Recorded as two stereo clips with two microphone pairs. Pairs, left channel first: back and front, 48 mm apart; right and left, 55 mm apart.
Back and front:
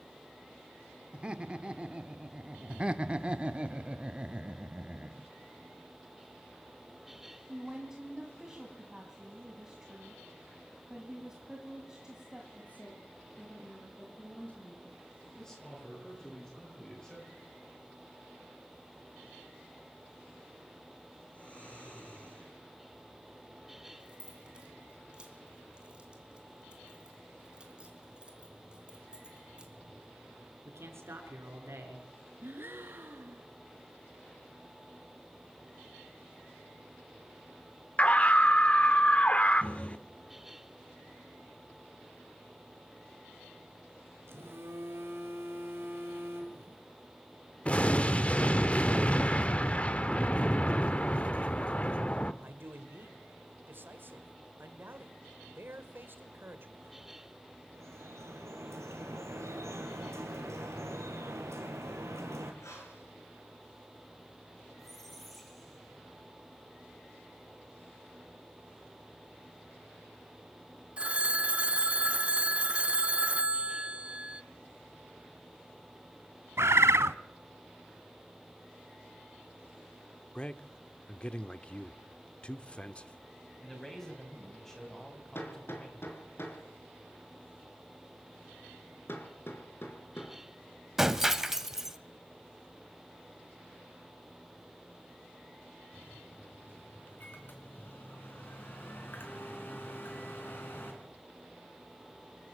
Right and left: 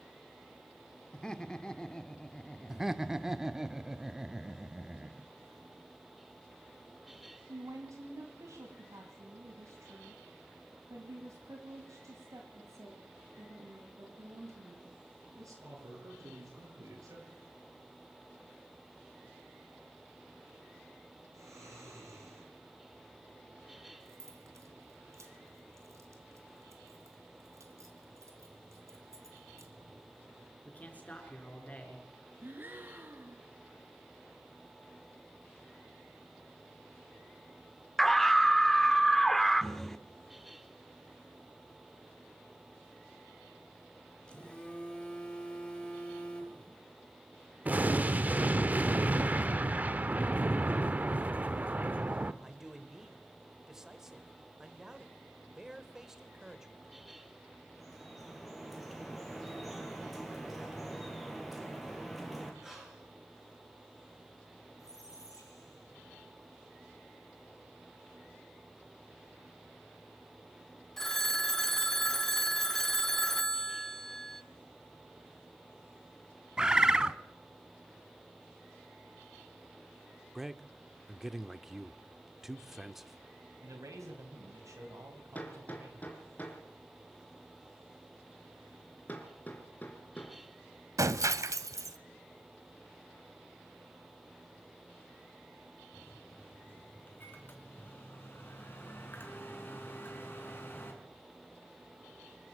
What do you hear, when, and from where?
1.1 s laughter: 35° right, 0.9 m
2.7 s laughter: 15° left, 0.9 m
7.5 s a woman speaking: 75° left, 3 m
12.5 s a woman speaking: 115° left, 7.5 m
15.3 s a man speaking: 100° left, 9 m
21.3 s snoring: 115° left, 7.5 m
24.0 s keys jangling: 65° left, 3 m
30.6 s a man speaking: 25° right, 5 m
32.4 s a gasp: 35° left, 1.8 m
38.0 s a scream: 165° right, 1.0 m
44.3 s a phone buzzing: 20° right, 3 m
47.6 s an explosion: 130° left, 0.9 m
52.4 s a man speaking: 10° left, 2 m
57.7 s dripping: straight ahead, 4 m
62.6 s breathing: 170° left, 7 m
64.8 s a squeak: 95° right, 7 m
71.0 s a phone ringing: 20° right, 0.6 m
76.6 s a bird: 10° left, 0.7 m
80.3 s a man speaking: 175° left, 0.7 m
83.6 s a man speaking: 95° left, 3 m
85.3 s hammering: 150° right, 3.5 m
91.0 s breaking glass: 75° left, 0.9 m
95.9 s a microwave: 140° right, 4.5 m